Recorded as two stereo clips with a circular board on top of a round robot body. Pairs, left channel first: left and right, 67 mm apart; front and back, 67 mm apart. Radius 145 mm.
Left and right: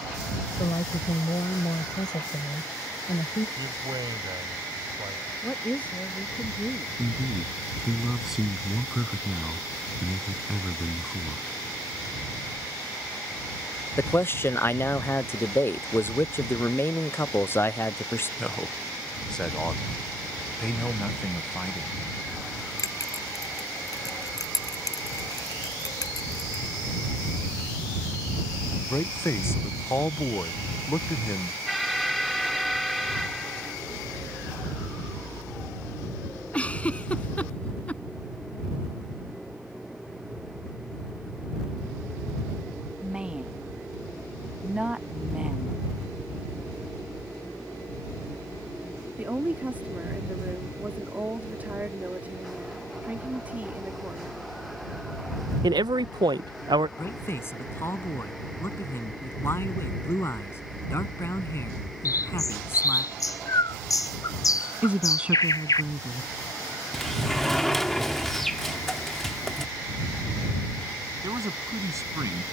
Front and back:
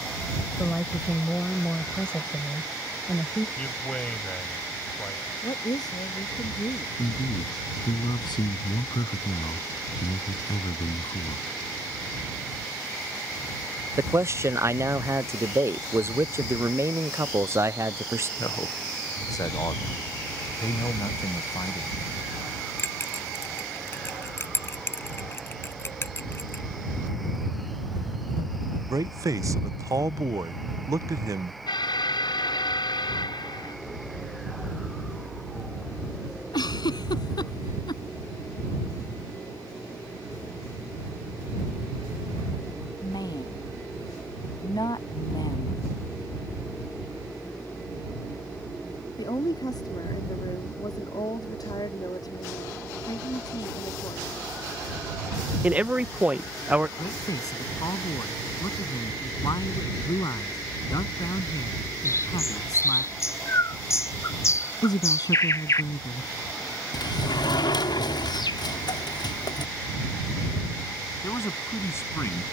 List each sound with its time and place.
0.6 s a woman speaking: 80° left
3.6 s a man speaking: 70° right
5.4 s a woman speaking: 20° left
7.0 s a man speaking: 5° right
14.0 s a man speaking: 140° left
18.4 s a man speaking: 15° left
22.8 s a bell: 55° left
28.9 s a man speaking: 145° left
31.7 s an alarm: straight ahead
36.5 s a giggle: 20° left
43.0 s a woman speaking: 15° right
49.2 s a woman speaking: 20° right
55.6 s a man speaking: 105° right
57.0 s a man speaking: 35° left
62.0 s a bird: 50° left
64.8 s a woman speaking: 20° right
66.9 s a sliding door: 5° left
71.2 s a man speaking: 50° right